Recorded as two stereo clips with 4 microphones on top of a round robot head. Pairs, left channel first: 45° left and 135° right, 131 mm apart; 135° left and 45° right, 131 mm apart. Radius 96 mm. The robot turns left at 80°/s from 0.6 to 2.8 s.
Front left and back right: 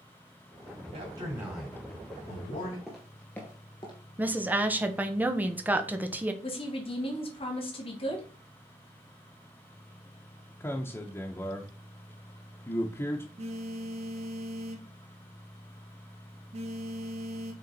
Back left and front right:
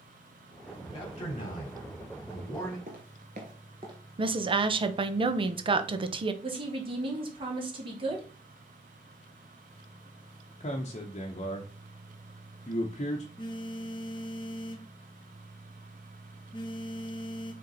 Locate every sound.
0.9 s a man speaking: 175° right, 4 m; by 2.8 s 40° left, 4 m
2.9 s footsteps: 50° right, 1.3 m; by 4.0 s 5° left, 1.1 m
4.2 s a woman speaking: 65° right, 0.8 m
6.4 s a woman speaking: straight ahead, 1.9 m
10.6 s a man speaking: 110° left, 0.8 m
13.4 s a phone buzzing: 170° right, 0.6 m